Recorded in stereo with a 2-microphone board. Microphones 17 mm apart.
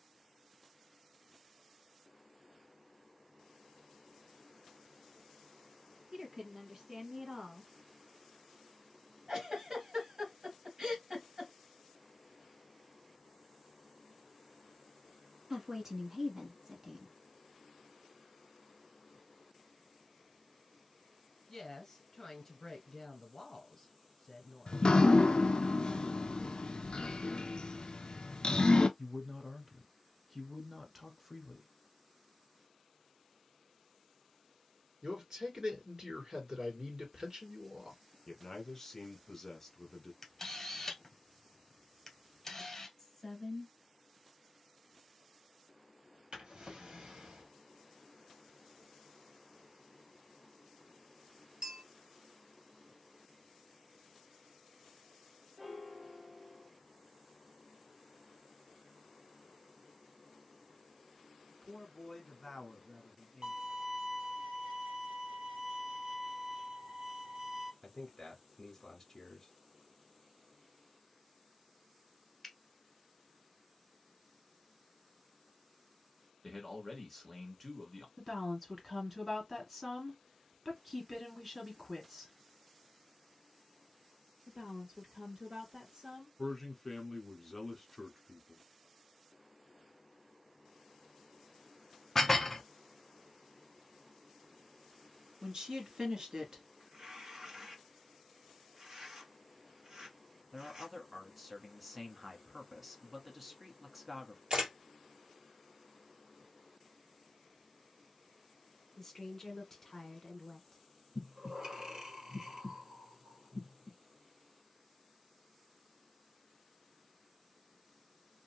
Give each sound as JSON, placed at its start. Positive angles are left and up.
{"t": 6.1, "sound": "a woman speaking", "side_deg": -35, "distance_m": 1.5}
{"t": 9.3, "sound": "a giggle", "side_deg": -40, "distance_m": 2.5}
{"t": 15.5, "sound": "a woman speaking", "side_deg": -30, "distance_m": 1.2}
{"t": 21.5, "sound": "a woman speaking", "side_deg": 20, "distance_m": 1.7}
{"t": 24.7, "sound": "dripping", "side_deg": 55, "distance_m": 0.5}
{"t": 29.0, "sound": "a man speaking", "side_deg": -10, "distance_m": 1.3}
{"t": 35.0, "sound": "a man speaking", "side_deg": -40, "distance_m": 2.0}
{"t": 38.3, "sound": "a man speaking", "side_deg": 20, "distance_m": 1.1}
{"t": 40.2, "sound": "a camera shutter", "side_deg": 15, "distance_m": 1.6}
{"t": 43.0, "sound": "a woman speaking", "side_deg": 5, "distance_m": 2.0}
{"t": 46.3, "sound": "a drawer", "side_deg": -65, "distance_m": 1.8}
{"t": 51.6, "sound": "a bell", "side_deg": -50, "distance_m": 2.0}
{"t": 55.6, "sound": "a piano", "side_deg": -10, "distance_m": 1.1}
{"t": 61.5, "sound": "a man speaking", "side_deg": 10, "distance_m": 1.1}
{"t": 63.4, "sound": "a violin", "side_deg": -55, "distance_m": 1.8}
{"t": 67.8, "sound": "a man speaking", "side_deg": 20, "distance_m": 1.1}
{"t": 72.4, "sound": "a finger snap", "side_deg": 5, "distance_m": 1.2}
{"t": 76.4, "sound": "a man speaking", "side_deg": 5, "distance_m": 1.8}
{"t": 78.2, "sound": "a woman speaking", "side_deg": -10, "distance_m": 1.6}
{"t": 84.5, "sound": "a woman speaking", "side_deg": -45, "distance_m": 2.0}
{"t": 86.4, "sound": "a man speaking", "side_deg": 10, "distance_m": 1.2}
{"t": 92.2, "sound": "dishes clattering", "side_deg": 15, "distance_m": 0.8}
{"t": 95.4, "sound": "a woman speaking", "side_deg": -45, "distance_m": 1.5}
{"t": 96.8, "sound": "tearing paper", "side_deg": -40, "distance_m": 2.5}
{"t": 100.5, "sound": "a man speaking", "side_deg": -5, "distance_m": 1.0}
{"t": 104.5, "sound": "a camera shutter", "side_deg": -50, "distance_m": 1.9}
{"t": 109.0, "sound": "a woman speaking", "side_deg": 20, "distance_m": 1.1}
{"t": 111.2, "sound": "breathing", "side_deg": -35, "distance_m": 1.6}